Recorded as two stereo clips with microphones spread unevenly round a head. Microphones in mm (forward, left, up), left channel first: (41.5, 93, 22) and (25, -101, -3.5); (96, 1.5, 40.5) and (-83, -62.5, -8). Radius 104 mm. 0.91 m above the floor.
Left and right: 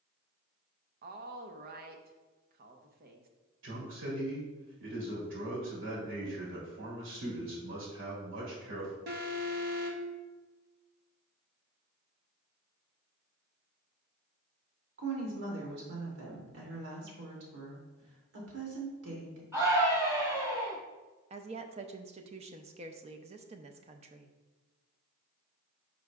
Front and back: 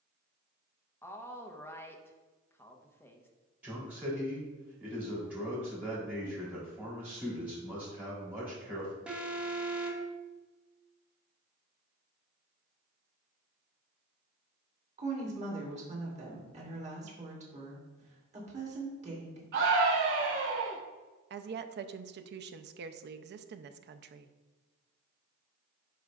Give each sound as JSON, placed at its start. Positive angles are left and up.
{"t": 1.0, "sound": "a woman speaking", "azimuth_deg": -65, "distance_m": 1.1}
{"t": 3.6, "sound": "a man speaking", "azimuth_deg": -80, "distance_m": 3.5}
{"t": 9.1, "sound": "an alarm", "azimuth_deg": -85, "distance_m": 1.2}
{"t": 15.0, "sound": "a woman speaking", "azimuth_deg": -115, "distance_m": 2.5}
{"t": 19.5, "sound": "a scream", "azimuth_deg": -170, "distance_m": 3.5}
{"t": 21.3, "sound": "a woman speaking", "azimuth_deg": -150, "distance_m": 0.6}